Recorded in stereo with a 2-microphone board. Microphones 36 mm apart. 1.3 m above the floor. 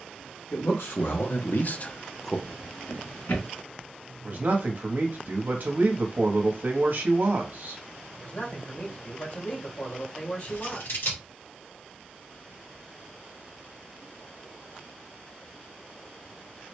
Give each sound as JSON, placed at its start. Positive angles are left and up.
{"t": 0.5, "sound": "a man speaking", "side_deg": 85, "distance_m": 1.1}
{"t": 2.5, "sound": "a drawer", "side_deg": 65, "distance_m": 2.0}
{"t": 4.2, "sound": "a man speaking", "side_deg": -60, "distance_m": 0.8}
{"t": 8.2, "sound": "a man speaking", "side_deg": 65, "distance_m": 1.9}
{"t": 10.5, "sound": "scissors", "side_deg": 85, "distance_m": 1.6}